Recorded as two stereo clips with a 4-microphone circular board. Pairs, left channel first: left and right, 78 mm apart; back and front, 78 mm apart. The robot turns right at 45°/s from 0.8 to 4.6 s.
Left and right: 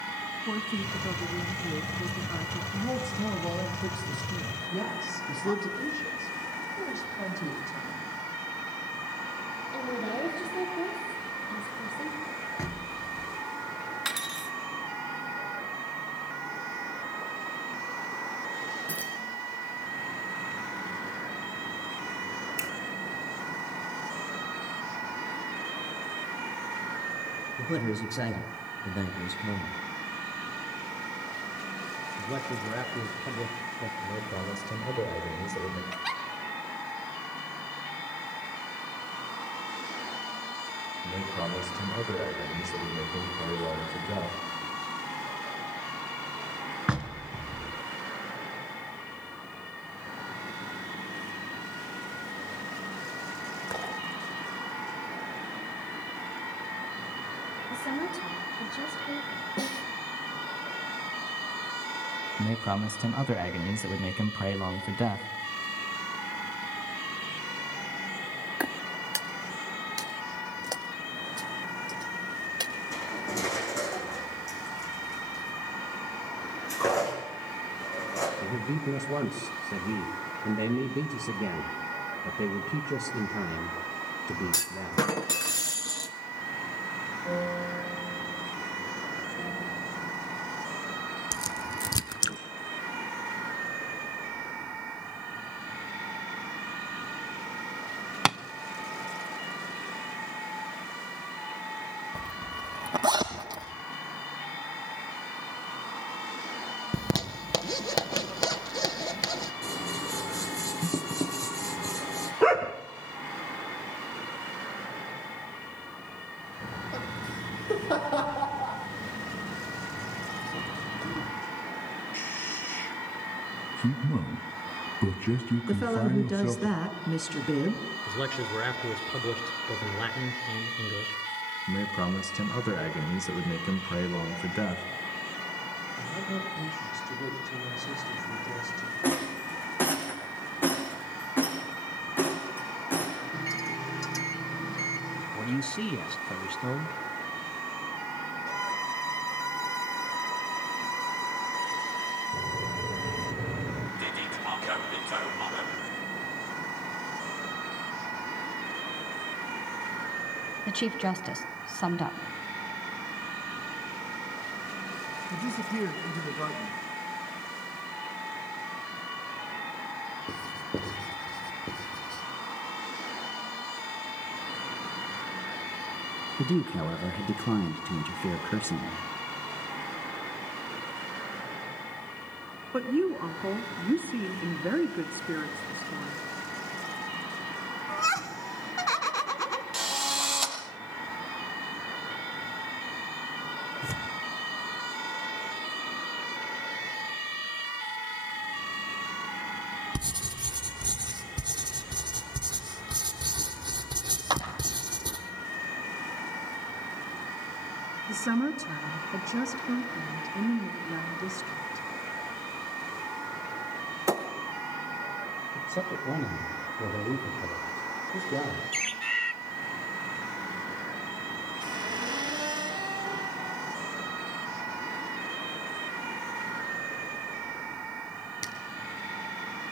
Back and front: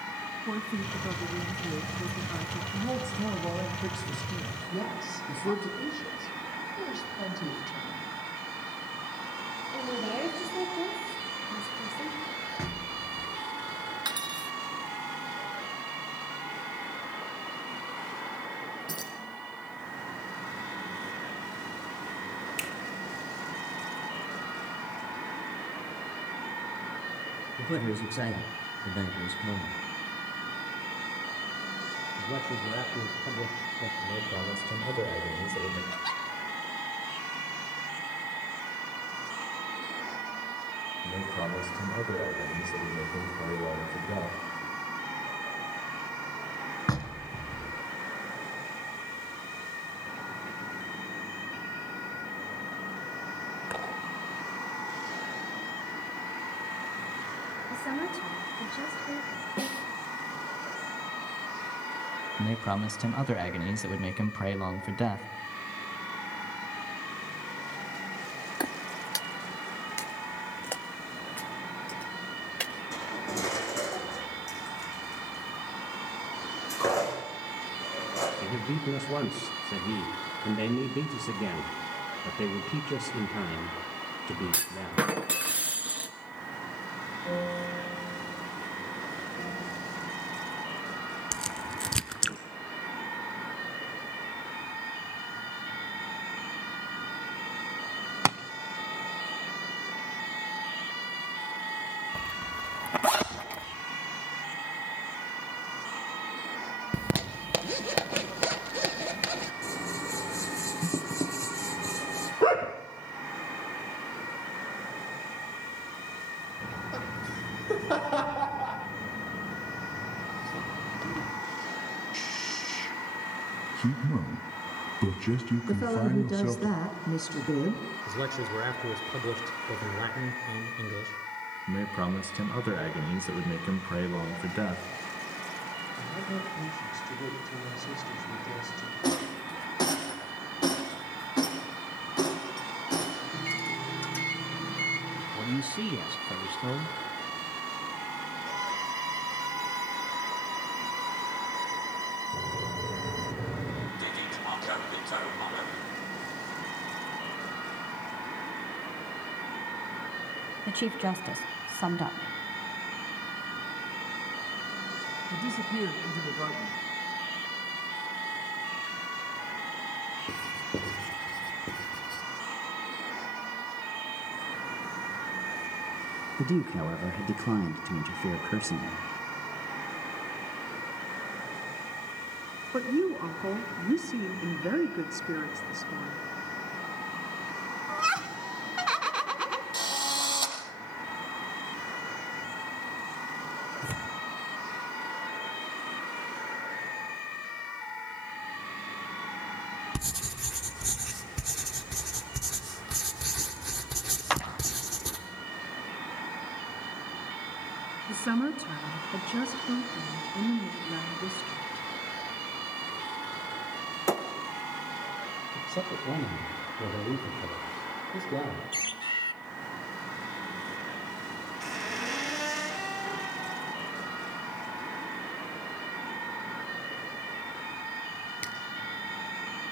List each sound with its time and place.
0.5 s a woman speaking: 60° left, 1.6 m; by 2.6 s 140° left, 1.6 m
2.7 s a man speaking: 30° left, 5 m; by 5.7 s 115° left, 5 m
4.7 s a woman speaking: 140° left, 9 m
9.7 s a woman speaking: 90° left, 6 m
12.6 s knocking: 55° left, 3.5 m
14.1 s cutlery clinking: 5° right, 1.5 m
18.9 s keys jangling: 160° left, 4.5 m
22.6 s a finger snap: 80° right, 2 m
27.6 s a man speaking: 125° left, 3.5 m
32.2 s a man speaking: 165° right, 2.5 m
34.0 s a man speaking: 60° left, 5 m
35.9 s a giggle: 175° right, 3 m
41.0 s a man speaking: 175° right, 9 m
46.9 s knocking: 165° right, 2.5 m
53.7 s tapping: 65° left, 8.5 m
57.7 s a woman speaking: 100° left, 3.5 m
59.6 s a snare drum: 65° left, 2.5 m
62.4 s a man speaking: 105° right, 1.2 m
68.6 s footsteps: 165° right, 0.7 m; by 72.7 s 105° right, 3 m
72.9 s cutlery clinking: 135° left, 7.5 m
78.4 s a man speaking: 85° right, 2 m
84.5 s a clunk: 70° left, 2 m
87.2 s a piano: 160° left, 5.5 m
91.3 s a crack: 100° left, 1.0 m
98.2 s tapping: 10° right, 0.9 m
102.2 s a zipper: 110° right, 4.5 m
106.9 s a zipper: 60° left, 2 m
109.6 s scissors: 130° left, 4 m
112.4 s a dog barking: 175° left, 4.5 m
116.6 s laughter: 95° left, 8.5 m
122.1 s a man speaking: 100° left, 1.7 m
125.7 s a woman speaking: 175° right, 2.5 m
128.1 s a man speaking: 20° left, 2 m
131.7 s a man speaking: 60° left, 2.0 m
136.0 s a man speaking: 135° left, 8 m
139.0 s a rattle: 155° left, 6 m
143.3 s a microwave: 120° left, 2 m
145.3 s a man speaking: 35° left, 1.2 m
148.5 s a violin: 45° left, 0.9 m
152.3 s a sliding door: 95° right, 5 m
154.0 s whispering: 155° right, 5 m
160.7 s a woman speaking: 25° left, 1.5 m
165.3 s a man speaking: 40° left, 2.0 m
170.3 s writing: 170° left, 4.5 m
176.4 s a man speaking: 40° left, 1.6 m
182.7 s a woman speaking: 30° right, 1.6 m
187.9 s laughter: 70° left, 2.5 m
189.7 s a drill: 175° right, 4.5 m
193.8 s tearing paper: 55° left, 1.4 m
199.9 s writing: 90° right, 3.5 m
204.3 s a clap: 100° right, 3.5 m
208.1 s a woman speaking: 60° right, 2 m
214.1 s a thud: 135° right, 2.5 m
215.6 s a man speaking: 150° left, 6.5 m
218.7 s a bird: 170° left, 0.8 m
221.6 s a squeak: 95° right, 2.5 m
228.4 s a finger snap: 110° left, 3 m